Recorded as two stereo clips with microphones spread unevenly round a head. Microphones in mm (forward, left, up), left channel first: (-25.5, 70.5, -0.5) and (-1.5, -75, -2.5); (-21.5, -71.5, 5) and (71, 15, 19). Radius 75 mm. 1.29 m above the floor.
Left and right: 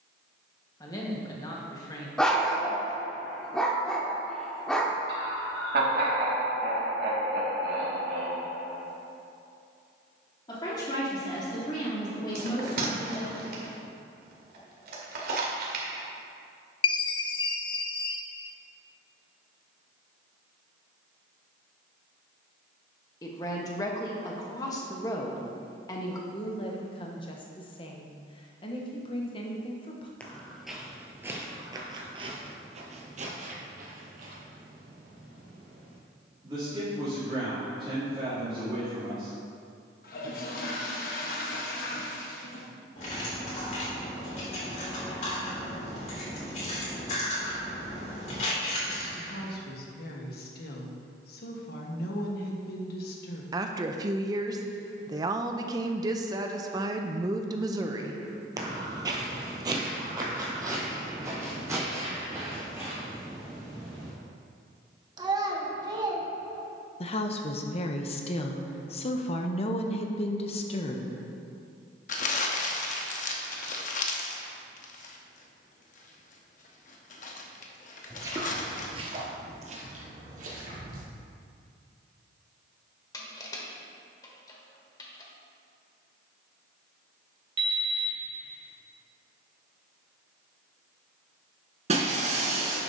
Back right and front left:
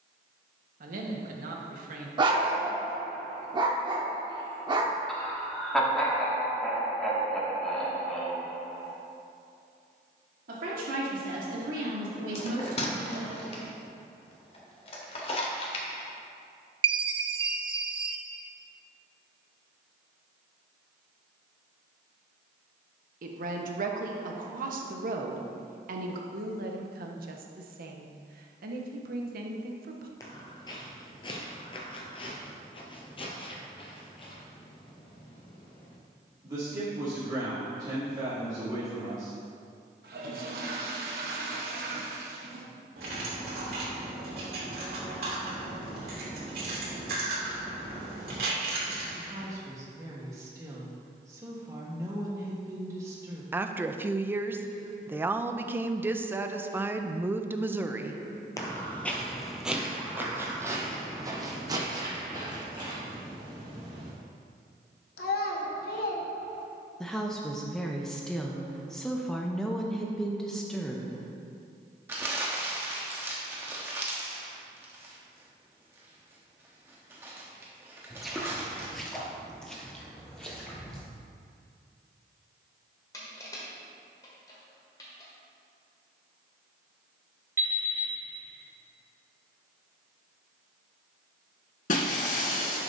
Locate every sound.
0.8 s a man speaking: 30° left, 1.4 m
2.2 s a dog barking: 15° left, 1.0 m
5.1 s laughter: 55° right, 2 m
10.5 s a woman speaking: 35° left, 3 m
12.3 s a bell: 95° right, 1.8 m
16.8 s a chime: 70° left, 0.6 m
23.2 s a woman speaking: 30° left, 1.1 m
26.3 s a woman speaking: 40° left, 1.0 m
30.2 s footsteps: 170° left, 1.4 m; by 36.0 s 85° right, 3 m
36.4 s a man speaking: 15° right, 3 m
40.0 s a toilet flushing: 65° left, 1.2 m
43.0 s cutlery clinking: 50° left, 2.5 m
49.2 s a woman speaking: 115° left, 1.3 m
53.5 s a woman speaking: 30° right, 0.6 m
58.6 s footsteps: 95° right, 1.3 m; by 64.1 s 5° right, 4.5 m
65.2 s a child speaking: 145° right, 1.5 m
67.0 s a woman speaking: 140° left, 0.7 m
72.1 s crumpling: 110° left, 1.0 m
78.1 s footsteps: 30° right, 1.3 m; by 81.0 s 50° right, 2.5 m
83.1 s crushing: 155° left, 1.3 m
87.6 s an alarm clock: 25° right, 3 m
91.9 s breaking glass: 125° right, 2.5 m